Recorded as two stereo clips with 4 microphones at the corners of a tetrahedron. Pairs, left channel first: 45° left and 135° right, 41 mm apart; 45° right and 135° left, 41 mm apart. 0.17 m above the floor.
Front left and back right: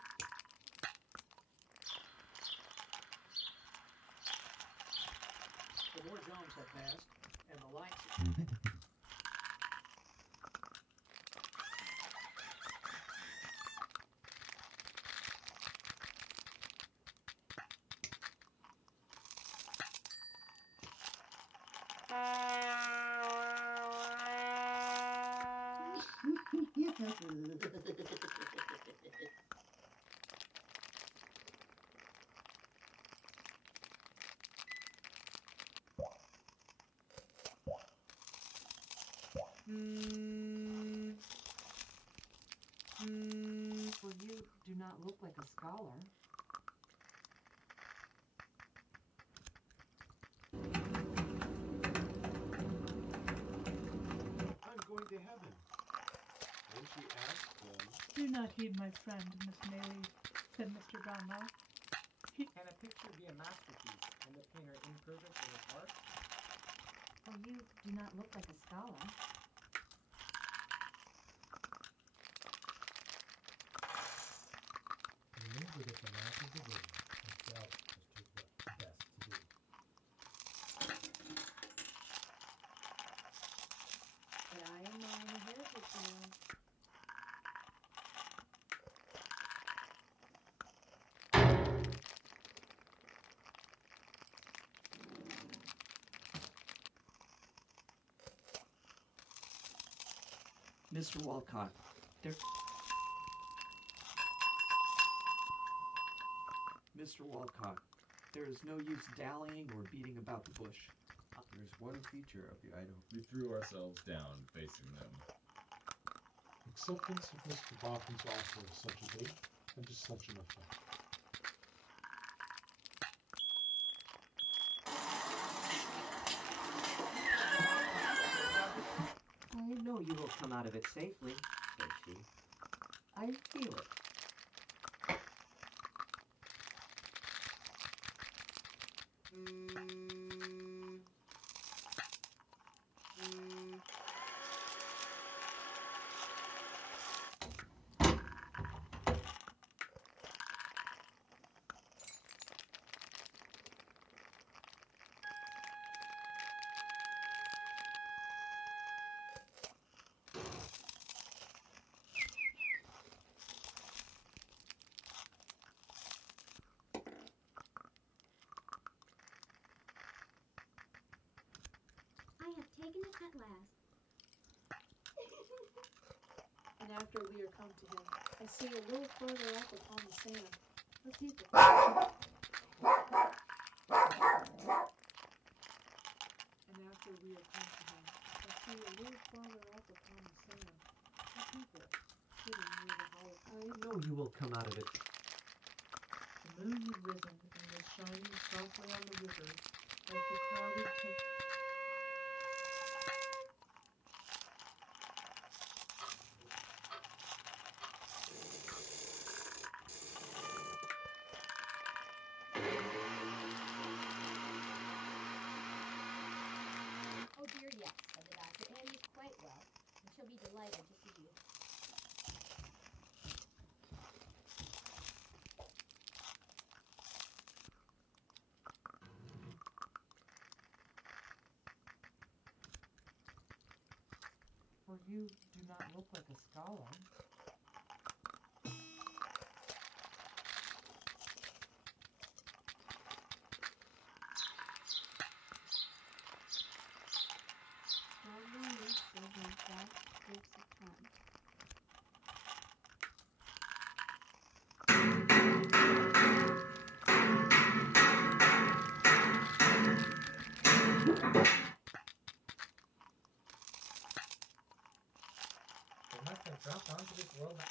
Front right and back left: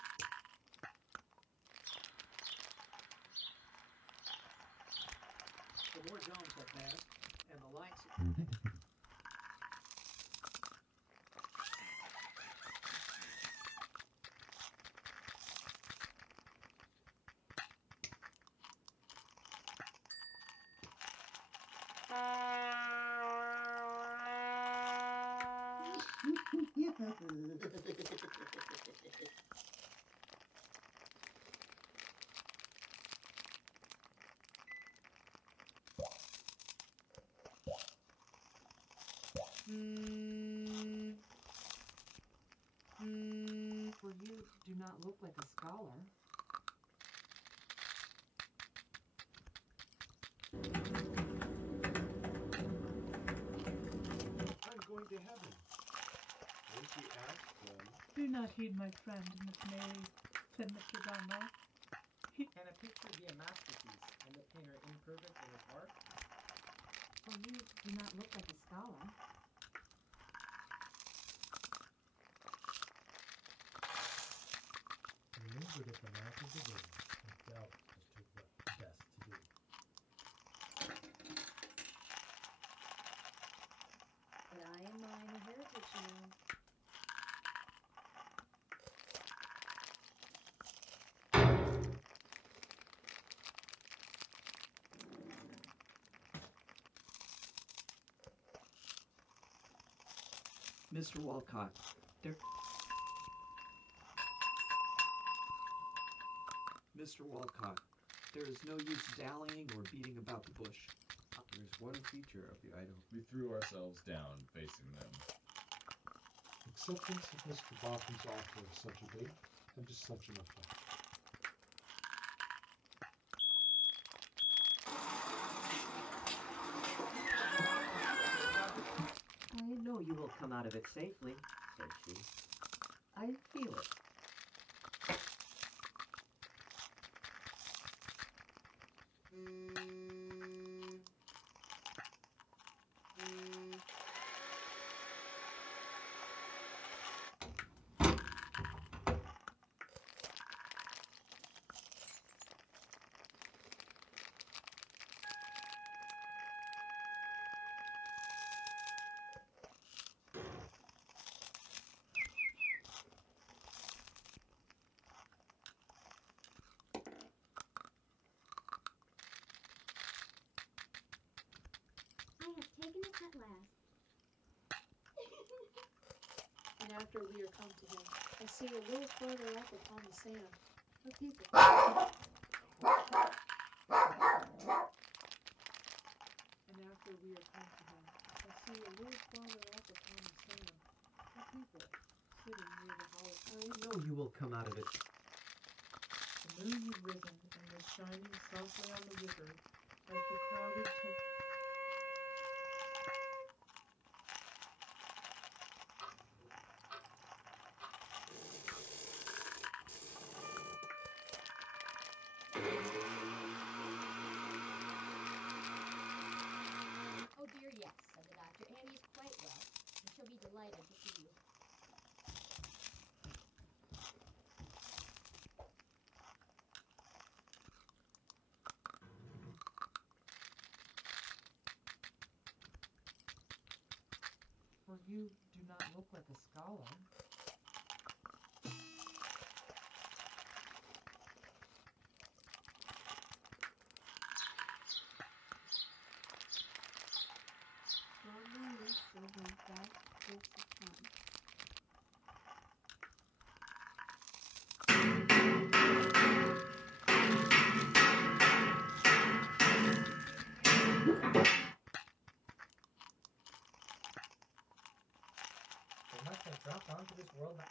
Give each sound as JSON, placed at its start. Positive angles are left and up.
{"t": 0.2, "sound": "a finger snap", "azimuth_deg": -30, "distance_m": 1.6}
{"t": 1.8, "sound": "a bird", "azimuth_deg": -70, "distance_m": 2.5}
{"t": 5.9, "sound": "a man speaking", "azimuth_deg": 10, "distance_m": 1.5}
{"t": 8.2, "sound": "breathing", "azimuth_deg": 145, "distance_m": 1.2}
{"t": 11.5, "sound": "laughter", "azimuth_deg": -65, "distance_m": 2.0}
{"t": 18.0, "sound": "a finger snap", "azimuth_deg": -85, "distance_m": 1.4}
{"t": 20.1, "sound": "a bell", "azimuth_deg": -50, "distance_m": 1.0}
{"t": 22.1, "sound": "a trumpet", "azimuth_deg": -85, "distance_m": 2.0}
{"t": 25.8, "sound": "laughter", "azimuth_deg": -90, "distance_m": 2.0}
{"t": 29.1, "sound": "a microwave", "azimuth_deg": -65, "distance_m": 1.8}
{"t": 34.7, "sound": "a microwave", "azimuth_deg": 95, "distance_m": 1.0}
{"t": 36.0, "sound": "dripping", "azimuth_deg": 45, "distance_m": 2.5}
{"t": 39.7, "sound": "a phone buzzing", "azimuth_deg": -100, "distance_m": 0.7}
{"t": 44.0, "sound": "a woman speaking", "azimuth_deg": 80, "distance_m": 1.7}
{"t": 50.5, "sound": "typing on a keyboard", "azimuth_deg": -80, "distance_m": 1.1}
{"t": 54.6, "sound": "a man speaking", "azimuth_deg": -105, "distance_m": 1.7}
{"t": 58.2, "sound": "a woman speaking", "azimuth_deg": -65, "distance_m": 1.5}
{"t": 62.5, "sound": "a man speaking", "azimuth_deg": 35, "distance_m": 2.5}
{"t": 67.3, "sound": "a woman speaking", "azimuth_deg": -80, "distance_m": 1.5}
{"t": 73.8, "sound": "a dropped coin", "azimuth_deg": 40, "distance_m": 1.6}
{"t": 75.4, "sound": "a man speaking", "azimuth_deg": -155, "distance_m": 1.5}
{"t": 80.7, "sound": "a dropped coin", "azimuth_deg": 80, "distance_m": 0.8}
{"t": 84.5, "sound": "a woman speaking", "azimuth_deg": 70, "distance_m": 1.9}
{"t": 91.3, "sound": "a door slam", "azimuth_deg": 165, "distance_m": 0.9}
{"t": 94.9, "sound": "a drawer", "azimuth_deg": -40, "distance_m": 1.0}
{"t": 100.9, "sound": "a woman speaking", "azimuth_deg": -55, "distance_m": 1.3}
{"t": 102.4, "sound": "a doorbell", "azimuth_deg": -60, "distance_m": 2.5}
{"t": 106.9, "sound": "a woman speaking", "azimuth_deg": -115, "distance_m": 1.2}
{"t": 111.5, "sound": "a man speaking", "azimuth_deg": -80, "distance_m": 1.5}
{"t": 113.1, "sound": "a man speaking", "azimuth_deg": -115, "distance_m": 2.5}
{"t": 116.7, "sound": "a man speaking", "azimuth_deg": 70, "distance_m": 1.7}
{"t": 123.4, "sound": "a fire alarm", "azimuth_deg": -120, "distance_m": 2.0}
{"t": 124.9, "sound": "a baby crying", "azimuth_deg": -65, "distance_m": 0.7}
{"t": 129.5, "sound": "a man speaking", "azimuth_deg": -75, "distance_m": 1.6}
{"t": 135.1, "sound": "dishes clattering", "azimuth_deg": -80, "distance_m": 1.1}
{"t": 139.3, "sound": "a phone buzzing", "azimuth_deg": 55, "distance_m": 2.5}
{"t": 143.9, "sound": "a hair dryer", "azimuth_deg": 10, "distance_m": 0.6}
{"t": 147.4, "sound": "a door slam", "azimuth_deg": 120, "distance_m": 0.7}
{"t": 152.0, "sound": "keys jangling", "azimuth_deg": -65, "distance_m": 1.3}
{"t": 155.2, "sound": "a flute", "azimuth_deg": -45, "distance_m": 1.5}
{"t": 160.3, "sound": "an explosion", "azimuth_deg": 130, "distance_m": 0.6}
{"t": 162.2, "sound": "a bird", "azimuth_deg": 175, "distance_m": 0.6}
{"t": 166.9, "sound": "a dropped coin", "azimuth_deg": 40, "distance_m": 2.0}
{"t": 172.4, "sound": "a woman speaking", "azimuth_deg": -70, "distance_m": 3.0}
{"t": 175.2, "sound": "a giggle", "azimuth_deg": -105, "distance_m": 1.6}
{"t": 176.8, "sound": "a woman speaking", "azimuth_deg": 55, "distance_m": 2.5}
{"t": 181.5, "sound": "a dog barking", "azimuth_deg": 40, "distance_m": 2.5}
{"t": 186.7, "sound": "a woman speaking", "azimuth_deg": -90, "distance_m": 2.0}
{"t": 193.4, "sound": "a man speaking", "azimuth_deg": -130, "distance_m": 1.5}
{"t": 194.9, "sound": "a finger snap", "azimuth_deg": -90, "distance_m": 2.0}
{"t": 196.4, "sound": "a woman speaking", "azimuth_deg": -90, "distance_m": 1.8}
{"t": 200.1, "sound": "a flute", "azimuth_deg": 135, "distance_m": 0.9}
{"t": 206.0, "sound": "ticking", "azimuth_deg": 155, "distance_m": 1.0}
{"t": 208.3, "sound": "crushing", "azimuth_deg": -90, "distance_m": 2.0}
{"t": 210.4, "sound": "a flute", "azimuth_deg": 145, "distance_m": 0.6}
{"t": 212.5, "sound": "a blender", "azimuth_deg": 105, "distance_m": 0.9}
{"t": 217.4, "sound": "a woman speaking", "azimuth_deg": -170, "distance_m": 1.3}
{"t": 222.3, "sound": "running footsteps", "azimuth_deg": -10, "distance_m": 0.5}
{"t": 225.6, "sound": "a whoosh", "azimuth_deg": 85, "distance_m": 1.9}
{"t": 229.0, "sound": "a drawer", "azimuth_deg": -45, "distance_m": 1.4}
{"t": 234.9, "sound": "a woman speaking", "azimuth_deg": -170, "distance_m": 1.2}
{"t": 238.6, "sound": "a guitar", "azimuth_deg": 60, "distance_m": 2.0}
{"t": 244.3, "sound": "a bird", "azimuth_deg": -75, "distance_m": 2.5}
{"t": 248.1, "sound": "a woman speaking", "azimuth_deg": -85, "distance_m": 1.3}
{"t": 254.9, "sound": "hammering", "azimuth_deg": 35, "distance_m": 1.1}
{"t": 261.1, "sound": "a whoosh", "azimuth_deg": -105, "distance_m": 0.5}
{"t": 266.1, "sound": "a man speaking", "azimuth_deg": -80, "distance_m": 2.5}